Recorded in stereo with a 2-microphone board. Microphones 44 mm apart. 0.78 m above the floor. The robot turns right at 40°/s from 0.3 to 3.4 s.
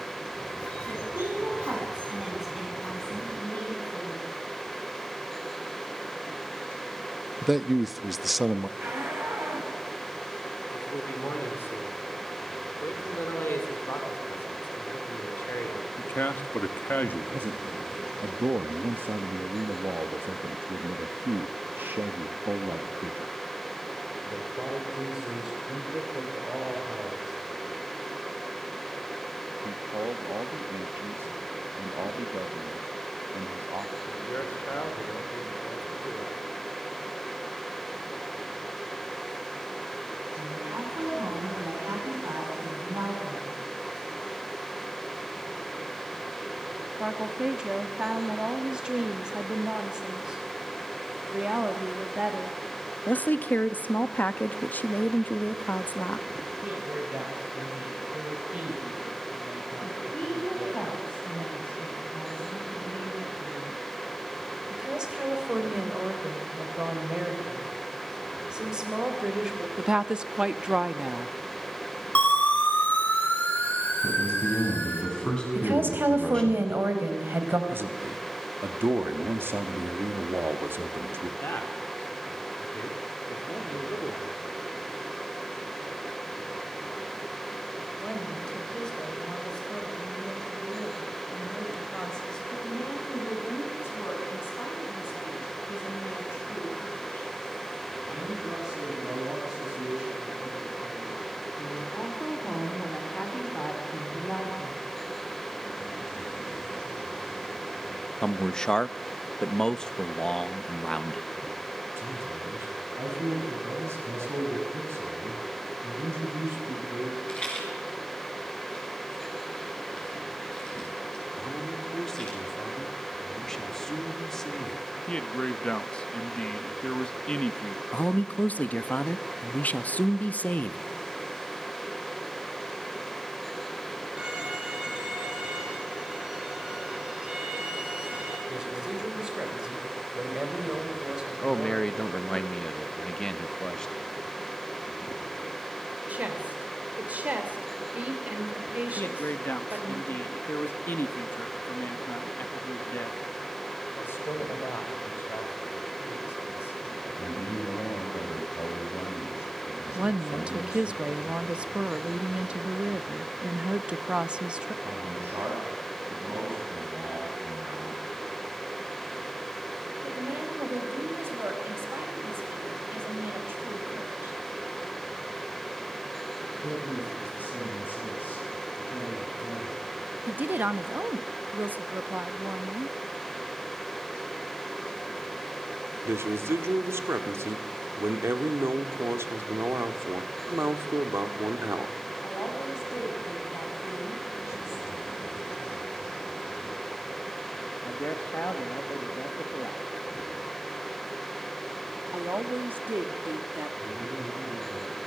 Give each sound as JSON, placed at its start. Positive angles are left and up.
{"t": 0.9, "sound": "a woman speaking", "azimuth_deg": -70, "distance_m": 8.0}
{"t": 7.4, "sound": "a man speaking", "side_deg": 0, "distance_m": 0.6}
{"t": 8.8, "sound": "a shout", "side_deg": -55, "distance_m": 6.5}
{"t": 10.7, "sound": "a man speaking", "side_deg": 55, "distance_m": 3.0}
{"t": 16.0, "sound": "a man speaking", "side_deg": 45, "distance_m": 1.4}
{"t": 17.3, "sound": "a man speaking", "side_deg": -50, "distance_m": 0.9}
{"t": 24.3, "sound": "a man speaking", "side_deg": -15, "distance_m": 3.0}
{"t": 29.6, "sound": "a man speaking", "side_deg": -60, "distance_m": 0.7}
{"t": 34.1, "sound": "a man speaking", "side_deg": 45, "distance_m": 3.5}
{"t": 40.4, "sound": "a woman speaking", "side_deg": -70, "distance_m": 9.5}
{"t": 47.0, "sound": "a woman speaking", "side_deg": -15, "distance_m": 1.4}
{"t": 53.1, "sound": "a woman speaking", "side_deg": 40, "distance_m": 0.9}
{"t": 56.6, "sound": "a man speaking", "side_deg": -35, "distance_m": 3.5}
{"t": 59.8, "sound": "a woman speaking", "side_deg": 35, "distance_m": 5.5}
{"t": 64.7, "sound": "a woman speaking", "side_deg": -20, "distance_m": 4.0}
{"t": 69.8, "sound": "a woman speaking", "side_deg": -20, "distance_m": 0.8}
{"t": 72.2, "sound": "a siren", "side_deg": 35, "distance_m": 5.5}
{"t": 74.0, "sound": "a man speaking", "side_deg": 20, "distance_m": 6.5}
{"t": 75.5, "sound": "a woman speaking", "side_deg": -50, "distance_m": 3.5}
{"t": 77.7, "sound": "a man speaking", "side_deg": -55, "distance_m": 2.0}
{"t": 81.4, "sound": "a man speaking", "side_deg": 55, "distance_m": 2.5}
{"t": 88.0, "sound": "a woman speaking", "side_deg": 15, "distance_m": 5.0}
{"t": 92.5, "sound": "a woman speaking", "side_deg": 55, "distance_m": 7.5}
{"t": 98.1, "sound": "a man speaking", "side_deg": -15, "distance_m": 7.5}
{"t": 101.6, "sound": "a woman speaking", "side_deg": 20, "distance_m": 2.5}
{"t": 108.2, "sound": "a man speaking", "side_deg": 15, "distance_m": 0.5}
{"t": 112.0, "sound": "a man speaking", "side_deg": -75, "distance_m": 6.5}
{"t": 117.3, "sound": "a rattle", "side_deg": 20, "distance_m": 8.0}
{"t": 121.4, "sound": "a man speaking", "side_deg": 10, "distance_m": 2.5}
{"t": 125.1, "sound": "a man speaking", "side_deg": 25, "distance_m": 0.6}
{"t": 127.9, "sound": "a man speaking", "side_deg": 35, "distance_m": 0.8}
{"t": 134.2, "sound": "a violin", "side_deg": -20, "distance_m": 5.5}
{"t": 138.5, "sound": "a man speaking", "side_deg": -20, "distance_m": 4.5}
{"t": 141.4, "sound": "a man speaking", "side_deg": 15, "distance_m": 0.7}
{"t": 146.1, "sound": "a woman speaking", "side_deg": -35, "distance_m": 3.0}
{"t": 149.0, "sound": "a man speaking", "side_deg": 50, "distance_m": 0.8}
{"t": 153.9, "sound": "a man speaking", "side_deg": 60, "distance_m": 4.0}
{"t": 157.2, "sound": "a man speaking", "side_deg": 75, "distance_m": 3.5}
{"t": 159.9, "sound": "a woman speaking", "side_deg": -25, "distance_m": 0.5}
{"t": 164.8, "sound": "a man speaking", "side_deg": -65, "distance_m": 7.5}
{"t": 170.0, "sound": "a woman speaking", "side_deg": -55, "distance_m": 5.0}
{"t": 176.6, "sound": "a man speaking", "side_deg": 45, "distance_m": 8.0}
{"t": 180.3, "sound": "a woman speaking", "side_deg": -45, "distance_m": 0.8}
{"t": 186.1, "sound": "a man speaking", "side_deg": -75, "distance_m": 1.8}
{"t": 192.2, "sound": "a woman speaking", "side_deg": 75, "distance_m": 5.5}
{"t": 197.8, "sound": "a man speaking", "side_deg": 45, "distance_m": 1.3}
{"t": 202.1, "sound": "a woman speaking", "side_deg": -45, "distance_m": 1.4}
{"t": 203.8, "sound": "a man speaking", "side_deg": -20, "distance_m": 7.0}